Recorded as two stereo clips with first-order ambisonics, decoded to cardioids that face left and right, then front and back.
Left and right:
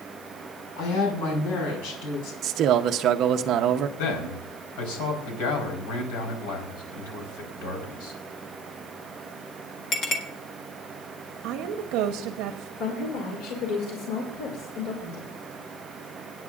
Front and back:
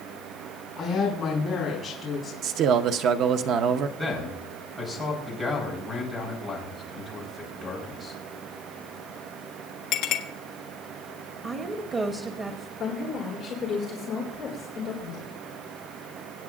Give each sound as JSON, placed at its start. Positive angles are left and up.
{"t": 0.8, "sound": "a woman speaking", "azimuth_deg": 80, "distance_m": 5.5}
{"t": 2.4, "sound": "a man speaking", "azimuth_deg": -140, "distance_m": 0.7}
{"t": 4.0, "sound": "a man speaking", "azimuth_deg": 90, "distance_m": 4.5}
{"t": 9.9, "sound": "a clink", "azimuth_deg": 40, "distance_m": 1.6}
{"t": 11.4, "sound": "a woman speaking", "azimuth_deg": -115, "distance_m": 0.9}
{"t": 12.8, "sound": "a woman speaking", "azimuth_deg": 65, "distance_m": 2.5}